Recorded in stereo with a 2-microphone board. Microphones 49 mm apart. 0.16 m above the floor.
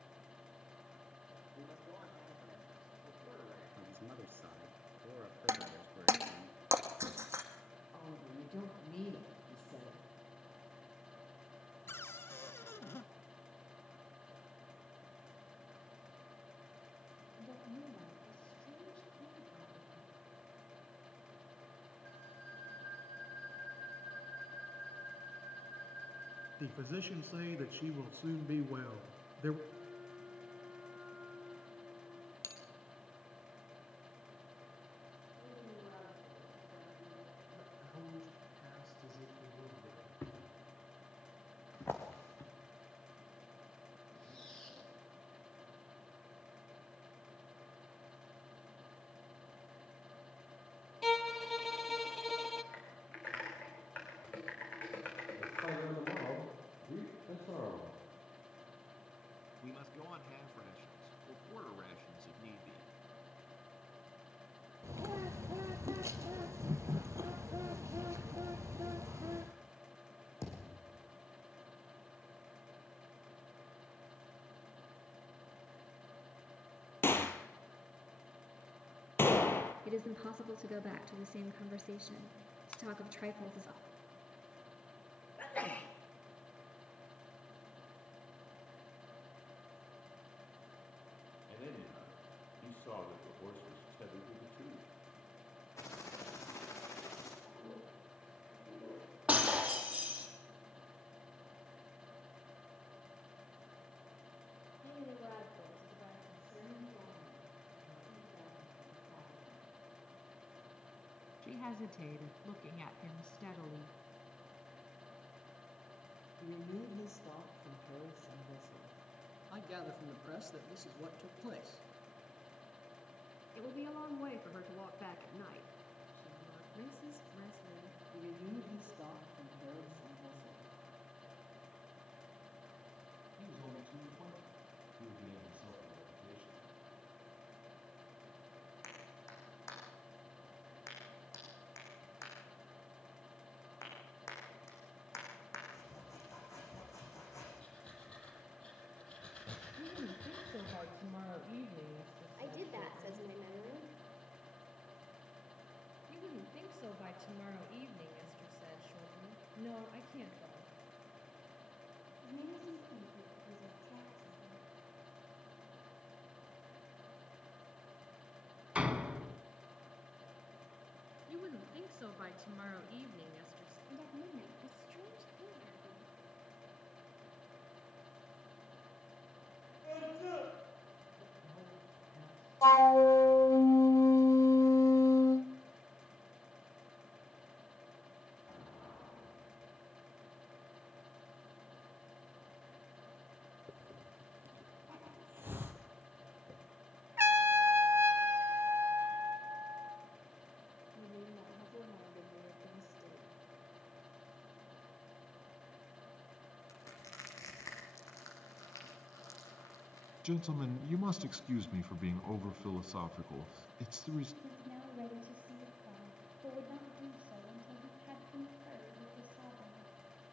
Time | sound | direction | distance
1.6 | a man speaking | 15° right (ahead or behind) | 8.5 m
3.8 | a man speaking | 45° right (ahead or behind) | 1.9 m
5.5 | breaking glass | 60° right (ahead or behind) | 2 m
7.9 | a woman speaking | 15° left (ahead or behind) | 5 m
11.9 | a cupboard door | 50° left (ahead or behind) | 0.7 m
17.4 | a woman speaking | 20° left (ahead or behind) | 6.5 m
22.0 | a flute | 25° left (ahead or behind) | 8 m
26.6 | a man speaking | 45° right (ahead or behind) | 1.9 m
29.7 | a flute | 30° right (ahead or behind) | 1.9 m
32.4 | a bell | 55° left (ahead or behind) | 1.9 m
35.4 | a woman speaking | 70° left (ahead or behind) | 7 m
37.5 | a man speaking | centre (ahead or behind) | 8 m
40.2 | a thud | 45° left (ahead or behind) | 3.5 m
44.1 | a squeak | 10° left (ahead or behind) | 4.5 m
51.0 | a violin | 5° right (ahead or behind) | 1.3 m
52.7 | typing on a keyboard | 25° left (ahead or behind) | 6 m
55.4 | a man speaking | 60° left (ahead or behind) | 6.5 m
59.6 | a man speaking | 15° left (ahead or behind) | 1.4 m
64.8 | a bird | 70° right (ahead or behind) | 1.3 m
70.4 | a thud | 75° left (ahead or behind) | 5 m
77.0 | a gunshot | 50° left (ahead or behind) | 1.6 m
79.8 | a woman speaking | 20° right (ahead or behind) | 2.5 m
82.7 | a ringtone | 20° left (ahead or behind) | 0.9 m
85.4 | a sneeze | 30° left (ahead or behind) | 3.5 m
91.5 | a man speaking | 35° left (ahead or behind) | 5 m
95.8 | typing on a keyboard | 70° left (ahead or behind) | 5.5 m
97.5 | a toilet flushing | 30° left (ahead or behind) | 7.5 m
99.3 | breaking glass | 25° right (ahead or behind) | 3.5 m
104.8 | a woman speaking | 40° left (ahead or behind) | 5.5 m
106.3 | a woman speaking | 50° left (ahead or behind) | 9 m
111.4 | a woman speaking | 20° left (ahead or behind) | 1.1 m
116.4 | a man speaking | 70° left (ahead or behind) | 3.5 m
119.5 | a man speaking | 10° right (ahead or behind) | 2 m
123.5 | a woman speaking | 35° left (ahead or behind) | 1.6 m
126.7 | a woman speaking | 45° left (ahead or behind) | 2 m
128.1 | a man speaking | 20° right (ahead or behind) | 5 m
133.4 | a man speaking | 25° right (ahead or behind) | 4.5 m
138.8 | a clap | 65° left (ahead or behind) | 8 m
145.7 | sawing | 80° left | 8.5 m
147.6 | breathing | 20° left (ahead or behind) | 5 m
149.8 | a woman speaking | 25° right (ahead or behind) | 3 m
152.4 | a woman speaking | 50° right (ahead or behind) | 3 m
156.1 | a woman speaking | 10° right (ahead or behind) | 4 m
162.2 | a woman speaking | 70° left (ahead or behind) | 4.5 m
168.8 | a door slam | 20° right (ahead or behind) | 1.0 m
171.3 | a woman speaking | 20° right (ahead or behind) | 1.8 m
173.9 | a woman speaking | 15° right (ahead or behind) | 3.5 m
179.8 | a scream | 60° left (ahead or behind) | 9.5 m
181.2 | a man speaking | 35° left (ahead or behind) | 5 m
182.6 | a flute | 85° left | 0.7 m
188.5 | an explosion | 60° left (ahead or behind) | 5 m
193.7 | a hiss | 40° right (ahead or behind) | 1.7 m
197.2 | a trumpet | 50° right (ahead or behind) | 1.6 m
200.9 | a woman speaking | 70° left (ahead or behind) | 3.5 m
206.7 | crushing | 85° left | 6 m
210.2 | a man speaking | 15° right (ahead or behind) | 1.0 m
214.4 | a woman speaking | 25° right (ahead or behind) | 4 m